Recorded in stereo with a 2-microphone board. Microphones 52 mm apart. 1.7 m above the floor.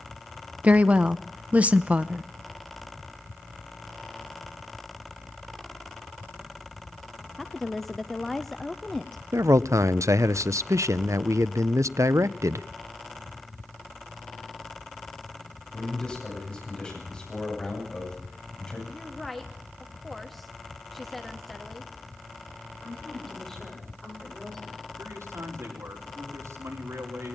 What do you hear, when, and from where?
0.6 s a woman speaking: 30° right (ahead or behind), 0.6 m
7.4 s a woman speaking: 5° left (ahead or behind), 0.7 m
9.3 s a man speaking: 80° right, 0.5 m
15.7 s a man speaking: 20° left (ahead or behind), 9.5 m
18.9 s a woman speaking: centre (ahead or behind), 2.5 m
22.8 s a woman speaking: 10° left (ahead or behind), 8 m
25.0 s a man speaking: 70° right (ahead or behind), 4.5 m